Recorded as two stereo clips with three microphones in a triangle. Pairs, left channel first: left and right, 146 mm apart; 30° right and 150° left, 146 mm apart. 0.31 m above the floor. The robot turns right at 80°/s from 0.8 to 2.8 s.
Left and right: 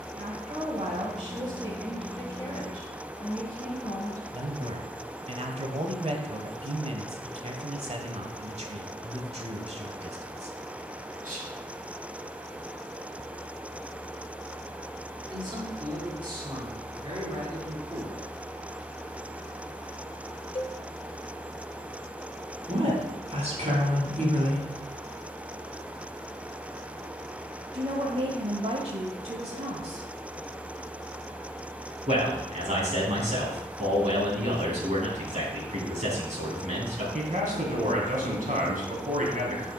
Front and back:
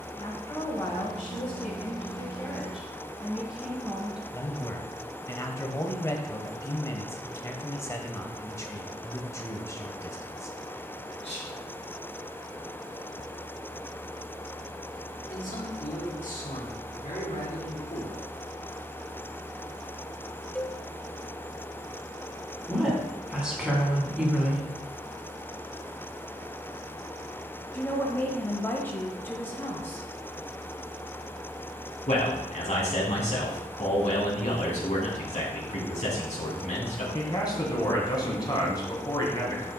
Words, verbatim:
After a while, she was sleeping in the carriage, and we came home. One word, and after holding Redcoat a few minutes, we carefully set him up in the tree and withdrew a short distance. In some field of the sun, very ragged and cool. What? Asked Caroline eagerly. Do you know what made him invite you to his house? Well, as I said myself, Falwell and the others, who were not exactly prepossessing sort of men, stuck me past the door a dozen times before he had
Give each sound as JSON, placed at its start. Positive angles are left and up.
{"t": 0.2, "sound": "a woman speaking", "azimuth_deg": -95, "distance_m": 1.6}
{"t": 4.3, "sound": "a man speaking", "azimuth_deg": -95, "distance_m": 1.2}
{"t": 11.2, "sound": "whispering", "azimuth_deg": -70, "distance_m": 4.0}
{"t": 15.3, "sound": "a man speaking", "azimuth_deg": -35, "distance_m": 3.0}
{"t": 20.6, "sound": "a cowbell", "azimuth_deg": 50, "distance_m": 0.5}
{"t": 22.7, "sound": "a woman speaking", "azimuth_deg": -125, "distance_m": 3.5}
{"t": 27.7, "sound": "a woman speaking", "azimuth_deg": -100, "distance_m": 1.1}
{"t": 32.1, "sound": "a man speaking", "azimuth_deg": -60, "distance_m": 2.5}
{"t": 37.1, "sound": "a man speaking", "azimuth_deg": -90, "distance_m": 2.5}